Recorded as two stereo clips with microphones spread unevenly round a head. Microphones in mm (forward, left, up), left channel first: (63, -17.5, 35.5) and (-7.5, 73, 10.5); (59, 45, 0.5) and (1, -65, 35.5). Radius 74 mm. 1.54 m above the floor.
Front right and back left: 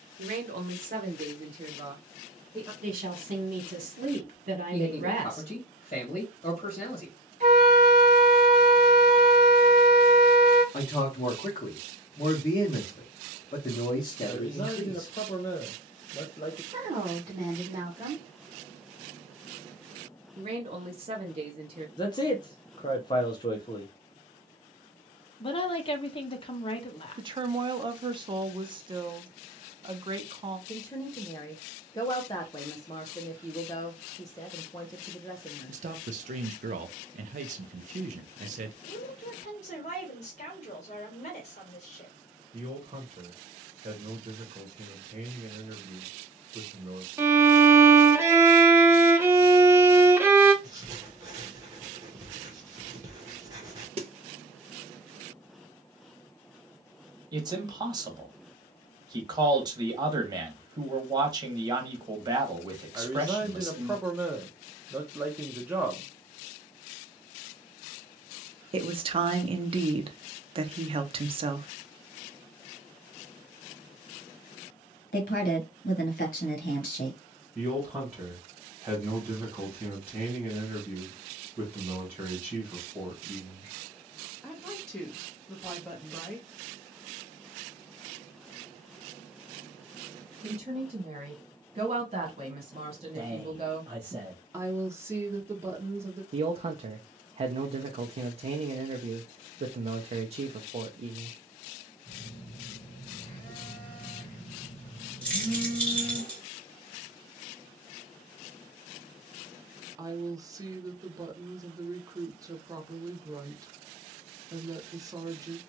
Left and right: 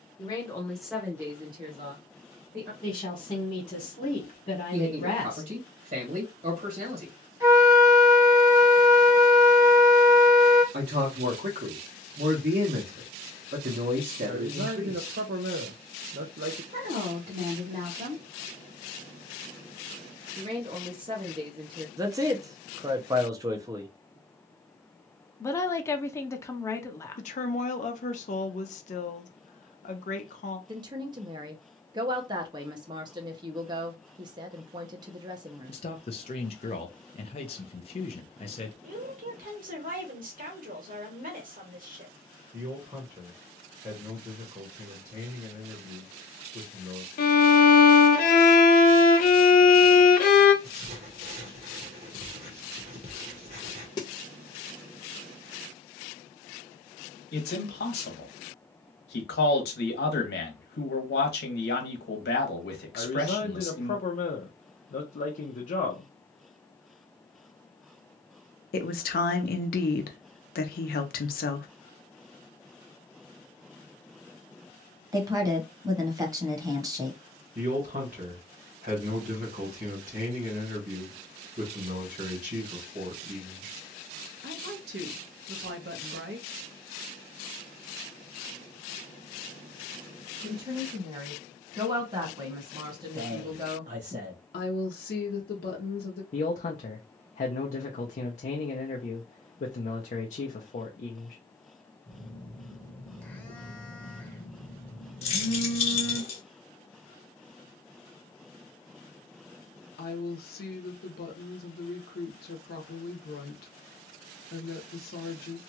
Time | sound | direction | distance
0.2 | a woman speaking | 125° left | 0.8 m
2.8 | a woman speaking | 115° left | 1.2 m
4.7 | a man speaking | 95° right | 1.5 m
7.4 | a flute | 175° right | 1.0 m
10.7 | a man speaking | 110° right | 1.0 m
14.3 | a man speaking | 115° right | 0.5 m
16.7 | a woman speaking | 165° right | 0.9 m
20.4 | a woman speaking | 175° right | 0.5 m
22.0 | a man speaking | 85° right | 0.6 m
25.4 | a woman speaking | 10° right | 0.6 m
27.2 | a woman speaking | 85° left | 0.7 m
30.7 | a woman speaking | 100° right | 0.6 m
35.7 | a man speaking | 120° left | 0.5 m
38.8 | a woman speaking | 100° right | 1.3 m
42.5 | a man speaking | 170° right | 1.1 m
47.2 | a violin | 60° left | 0.7 m
50.6 | writing | 170° right | 1.0 m
54.0 | a snare drum | 130° left | 0.6 m
57.3 | a man speaking | 70° left | 1.1 m
63.0 | a man speaking | 50° left | 0.7 m
68.7 | a woman speaking | 85° left | 0.7 m
75.1 | a woman speaking | 60° right | 1.0 m
77.5 | a man speaking | 150° right | 1.5 m
84.4 | a woman speaking | 140° right | 0.8 m
90.4 | a woman speaking | 175° right | 1.3 m
93.2 | a man speaking | 155° right | 1.5 m
94.5 | a woman speaking | 55° left | 0.8 m
96.3 | a man speaking | 95° left | 0.6 m
102.1 | a phone buzzing | 25° right | 0.9 m
105.2 | keys jangling | 15° left | 1.2 m
110.0 | a woman speaking | 65° left | 0.9 m